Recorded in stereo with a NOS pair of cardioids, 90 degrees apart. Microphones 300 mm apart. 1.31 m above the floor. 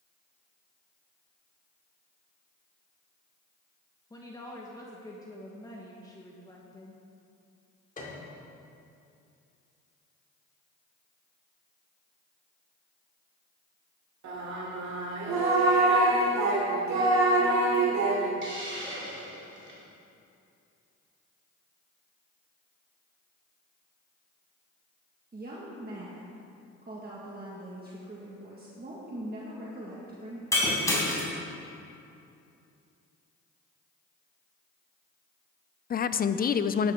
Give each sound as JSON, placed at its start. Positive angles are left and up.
{"t": 4.1, "sound": "a woman speaking", "azimuth_deg": 10, "distance_m": 1.4}
{"t": 8.0, "sound": "a piano", "azimuth_deg": 25, "distance_m": 2.0}
{"t": 14.2, "sound": "singing", "azimuth_deg": -65, "distance_m": 2.5}
{"t": 18.4, "sound": "a hiss", "azimuth_deg": -40, "distance_m": 3.0}
{"t": 25.3, "sound": "a woman speaking", "azimuth_deg": -30, "distance_m": 1.8}
{"t": 30.5, "sound": "breaking glass", "azimuth_deg": 10, "distance_m": 3.5}
{"t": 35.9, "sound": "a woman speaking", "azimuth_deg": 30, "distance_m": 0.5}